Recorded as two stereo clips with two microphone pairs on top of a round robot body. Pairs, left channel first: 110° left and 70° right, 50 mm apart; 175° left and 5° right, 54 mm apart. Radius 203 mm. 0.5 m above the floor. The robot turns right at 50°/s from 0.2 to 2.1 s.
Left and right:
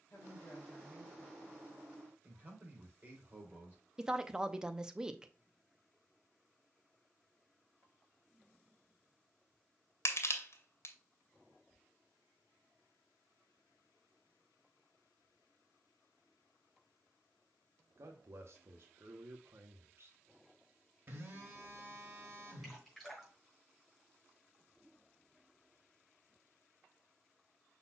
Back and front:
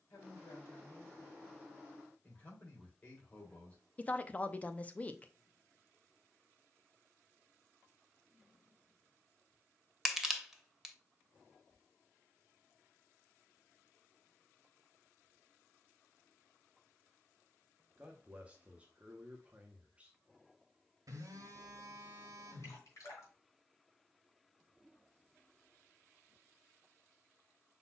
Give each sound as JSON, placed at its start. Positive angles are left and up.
{"t": 0.1, "sound": "a woman speaking", "azimuth_deg": 150, "distance_m": 4.0}
{"t": 2.2, "sound": "a man speaking", "azimuth_deg": -125, "distance_m": 3.0}
{"t": 4.0, "sound": "a woman speaking", "azimuth_deg": -140, "distance_m": 0.9}
{"t": 10.1, "sound": "crushing", "azimuth_deg": 80, "distance_m": 1.2}
{"t": 11.7, "sound": "whispering", "azimuth_deg": -150, "distance_m": 2.5}
{"t": 18.0, "sound": "a man speaking", "azimuth_deg": -75, "distance_m": 1.1}
{"t": 21.1, "sound": "a phone buzzing", "azimuth_deg": -25, "distance_m": 1.2}
{"t": 22.6, "sound": "dripping", "azimuth_deg": -155, "distance_m": 3.0}